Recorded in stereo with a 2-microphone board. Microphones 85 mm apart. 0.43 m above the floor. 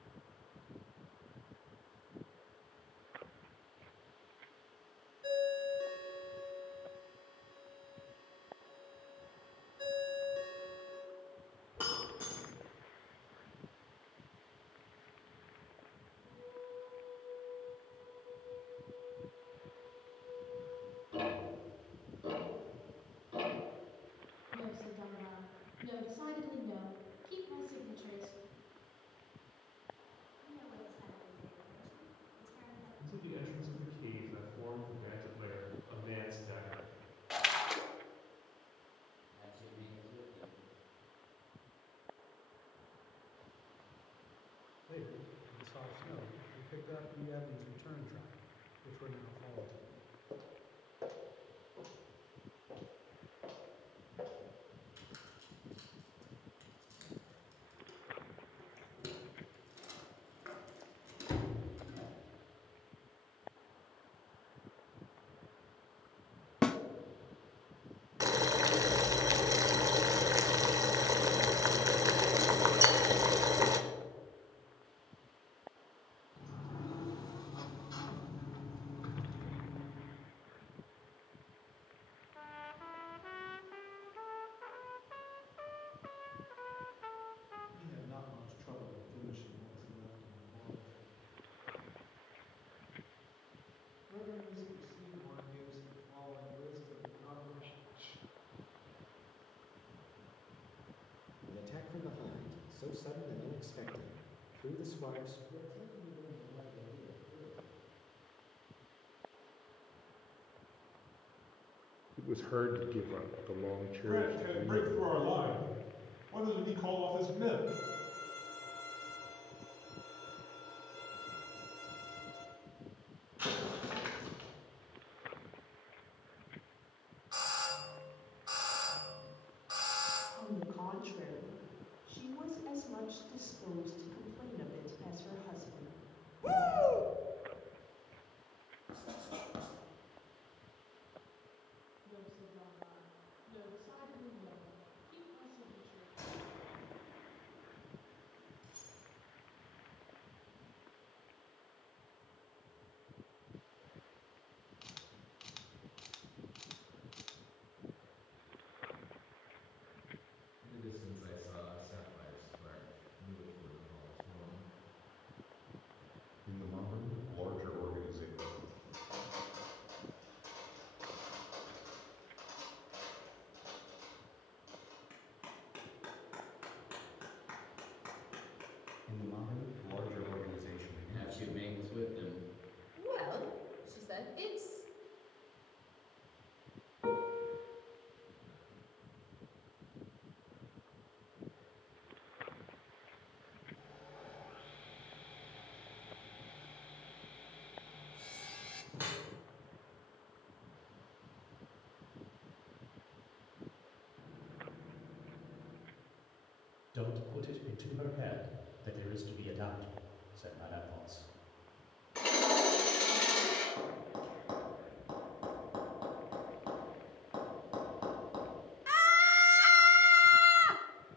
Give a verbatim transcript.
Later, with the soft snow, we picked up the Evans return track, which we're now following. We had not much trouble finishing what was left in the barge. Evans Seymour gives the following list of operations. An attack from behind, so sudden and unexpected, threw the squires... Yet taking it in the night a little early. It was hard to give up the long cherished Grant can break through our line. Why doesn't he call off his men? On the contrary, she was as much disposed to complain of it as her husband. No, said John. No, decidedly no. Keep my signature. In the distance I saw a sapphire spark move toward the hall throne. In the mind, larger organization. In the mind, larger organization begins. Have your maidens with them? Well, she said, it's... Don't put it into her head that there is to be a doubt, said Madame Voss.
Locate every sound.
5.2 s a ringtone: 60° right (ahead or behind), 2.5 m
11.8 s breaking glass: 25° right (ahead or behind), 4.5 m
16.2 s a flute: 35° right (ahead or behind), 2.5 m
21.1 s ticking: 75° right (ahead or behind), 4.5 m
24.5 s a woman speaking: 60° right (ahead or behind), 4 m
30.4 s a woman speaking: centre (ahead or behind), 5 m
33.0 s a man speaking: 65° right (ahead or behind), 5 m
37.3 s a splash: 5° right (ahead or behind), 1.3 m
39.3 s a man speaking: 35° right (ahead or behind), 3.5 m
44.9 s a man speaking: 45° left (ahead or behind), 1.6 m
49.6 s footsteps: 65° right (ahead or behind), 1.4 m; by 54.4 s 15° right (ahead or behind), 3 m
55.0 s a squeak: 35° right (ahead or behind), 2.5 m
61.3 s a door slam: 45° left (ahead or behind), 1.8 m
66.6 s a snare drum: 10° left (ahead or behind), 0.6 m
68.2 s boiling: 40° right (ahead or behind), 0.8 m
72.8 s a bell: 35° right (ahead or behind), 0.8 m
76.4 s a sliding door: 50° left (ahead or behind), 0.6 m
82.3 s a trumpet: centre (ahead or behind), 0.7 m
87.8 s a man speaking: 10° left (ahead or behind), 3 m
94.1 s a man speaking: 5° left (ahead or behind), 4.5 m
97.6 s whispering: 20° right (ahead or behind), 2.5 m
101.5 s a man speaking: 40° left (ahead or behind), 1.2 m
105.5 s a man speaking: 35° right (ahead or behind), 6.5 m
112.2 s a man speaking: 15° right (ahead or behind), 0.8 m
114.1 s a man speaking: 50° right (ahead or behind), 3.5 m
117.7 s a violin: 30° left (ahead or behind), 3 m
123.4 s an explosion: 25° right (ahead or behind), 2.5 m
127.3 s a doorbell: 55° right (ahead or behind), 2.5 m
130.3 s a woman speaking: 20° left (ahead or behind), 2.5 m
136.4 s a shout: 35° left (ahead or behind), 1.5 m
138.9 s writing: 80° right, 2.5 m
142.1 s a woman speaking: 65° right (ahead or behind), 4 m
146.2 s a gunshot: 30° left (ahead or behind), 2 m
148.6 s keys jangling: 70° right (ahead or behind), 2.5 m
154.8 s a camera shutter: 5° left (ahead or behind), 1.1 m
160.6 s a man speaking: 20° left (ahead or behind), 5 m
166.5 s a man speaking: 55° right (ahead or behind), 2.5 m
168.4 s a dropped coin: 35° right (ahead or behind), 6 m
175.1 s a clap: 20° right (ahead or behind), 4.5 m
179.1 s a man speaking: 30° left (ahead or behind), 2.5 m
181.1 s a man speaking: 5° left (ahead or behind), 6.5 m
183.0 s a woman speaking: 35° right (ahead or behind), 1.9 m
187.0 s a piano: 35° right (ahead or behind), 1.1 m
193.8 s sawing: 15° left (ahead or behind), 1.2 m
198.9 s dripping: 25° right (ahead or behind), 3 m
204.2 s a gunshot: 30° right (ahead or behind), 4 m
206.9 s a man speaking: 50° right (ahead or behind), 3 m
212.2 s hammering: 10° left (ahead or behind), 4.5 m
213.8 s tapping: 70° right (ahead or behind), 3.5 m
218.9 s a scream: 30° right (ahead or behind), 1.0 m